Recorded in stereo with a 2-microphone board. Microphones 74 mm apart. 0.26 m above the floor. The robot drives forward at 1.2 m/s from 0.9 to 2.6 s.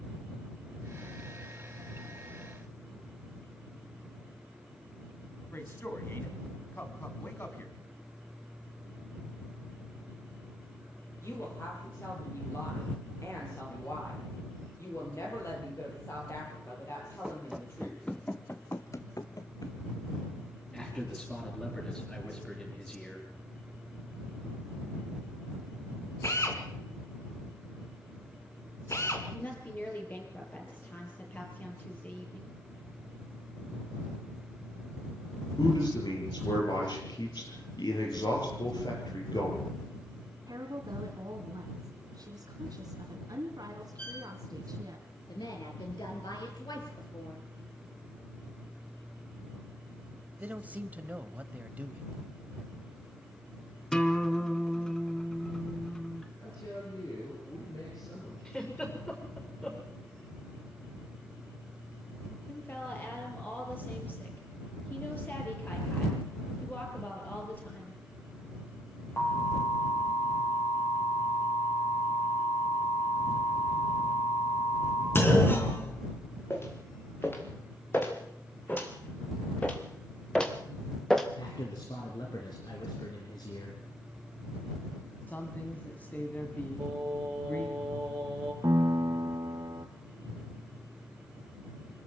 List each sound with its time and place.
5.5 s a man speaking: 30° left (ahead or behind), 2.5 m
11.2 s a woman speaking: 40° left (ahead or behind), 7.5 m
17.2 s running footsteps: 10° right (ahead or behind), 1.0 m; by 19.8 s 60° left (ahead or behind), 1.3 m
20.7 s a man speaking: 10° left (ahead or behind), 5.5 m
26.2 s a drill: 40° left (ahead or behind), 3 m
29.3 s a woman speaking: 25° left (ahead or behind), 5.5 m
35.6 s a man speaking: 70° left (ahead or behind), 7 m
40.5 s a woman speaking: 60° right (ahead or behind), 2.5 m
44.0 s a violin: 15° left (ahead or behind), 6 m
45.3 s a woman speaking: 70° left (ahead or behind), 4.5 m
50.4 s a man speaking: 20° right (ahead or behind), 1.0 m
53.9 s a guitar: 10° left (ahead or behind), 1.5 m
56.4 s a woman speaking: 60° left (ahead or behind), 7 m
58.5 s a giggle: 10° left (ahead or behind), 6.5 m
62.5 s a woman speaking: 30° left (ahead or behind), 6.5 m
69.2 s an alarm: 35° left (ahead or behind), 5 m
75.2 s a clunk: 30° left (ahead or behind), 3.5 m
76.5 s footsteps: 35° left (ahead or behind), 4.5 m; by 81.3 s centre (ahead or behind), 2.5 m
81.4 s a man speaking: 75° left (ahead or behind), 3 m
85.3 s a man speaking: 25° left (ahead or behind), 1.7 m
86.8 s singing: 15° right (ahead or behind), 5.5 m
88.6 s a piano: 55° right (ahead or behind), 1.9 m